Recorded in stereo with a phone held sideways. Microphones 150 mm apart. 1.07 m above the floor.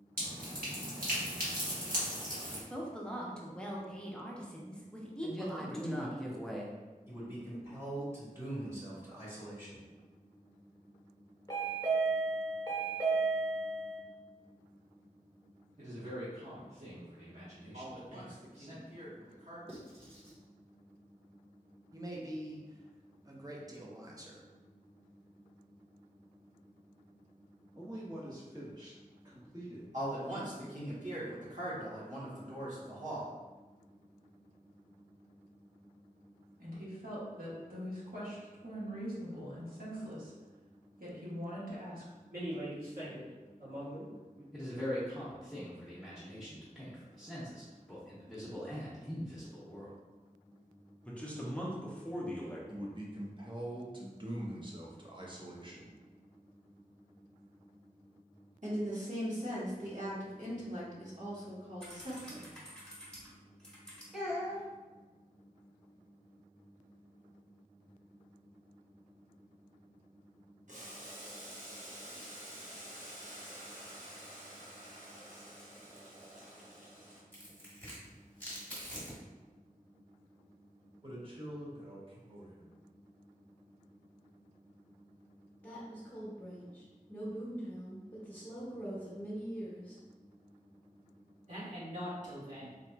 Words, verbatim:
Both belong to well-paid artisans with equal opportunity. And yet they do not give way. He would be compelled to doom himself to isolation. It is a very common thing for the imagination. All at once, the king appeared with the carpet. You may be a great deal wiser. Only what is finished, completed. All at once, the king appeared with the cardinal at one of the doors of the hall. And he felt that though his questions were unreasonable and senseless, yet he wanted to ask. Many ladies fainted among them. It is a very common thing for the imagination to paint for the senses, both in the visible and invisible world. But just a month before the elect would be compelled to doom himself to isolation. And in the same sense, the act of intellect is also called suffering. But a chill lookout came over him. That was Cold Branch, no boomtown, but the slow growth of many years. That had not till then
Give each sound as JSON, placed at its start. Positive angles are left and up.
{"t": 0.2, "sound": "dripping", "side_deg": -70, "distance_m": 1.2}
{"t": 2.7, "sound": "a woman speaking", "side_deg": 5, "distance_m": 0.6}
{"t": 5.2, "sound": "a man speaking", "side_deg": 5, "distance_m": 0.6}
{"t": 7.1, "sound": "a man speaking", "side_deg": -20, "distance_m": 1.1}
{"t": 11.5, "sound": "a chime", "side_deg": 25, "distance_m": 0.9}
{"t": 15.8, "sound": "a man speaking", "side_deg": -50, "distance_m": 1.0}
{"t": 17.7, "sound": "a man speaking", "side_deg": -65, "distance_m": 1.8}
{"t": 19.7, "sound": "writing", "side_deg": -40, "distance_m": 1.0}
{"t": 21.9, "sound": "a man speaking", "side_deg": -25, "distance_m": 0.6}
{"t": 27.8, "sound": "a man speaking", "side_deg": -25, "distance_m": 1.4}
{"t": 29.9, "sound": "a man speaking", "side_deg": -55, "distance_m": 1.3}
{"t": 36.6, "sound": "a woman speaking", "side_deg": -75, "distance_m": 1.3}
{"t": 42.3, "sound": "a man speaking", "side_deg": -85, "distance_m": 1.8}
{"t": 44.5, "sound": "a man speaking", "side_deg": 5, "distance_m": 0.8}
{"t": 51.0, "sound": "a man speaking", "side_deg": 10, "distance_m": 0.7}
{"t": 52.7, "sound": "a man speaking", "side_deg": -35, "distance_m": 0.7}
{"t": 58.6, "sound": "a woman speaking", "side_deg": -55, "distance_m": 1.1}
{"t": 61.8, "sound": "typing on a keyboard", "side_deg": 5, "distance_m": 1.0}
{"t": 64.1, "sound": "a child speaking", "side_deg": -5, "distance_m": 1.1}
{"t": 70.7, "sound": "boiling", "side_deg": -55, "distance_m": 0.8}
{"t": 77.3, "sound": "tearing paper", "side_deg": 15, "distance_m": 1.2}
{"t": 81.0, "sound": "a man speaking", "side_deg": -35, "distance_m": 1.1}
{"t": 85.6, "sound": "a woman speaking", "side_deg": 15, "distance_m": 1.3}
{"t": 91.5, "sound": "a man speaking", "side_deg": -55, "distance_m": 1.7}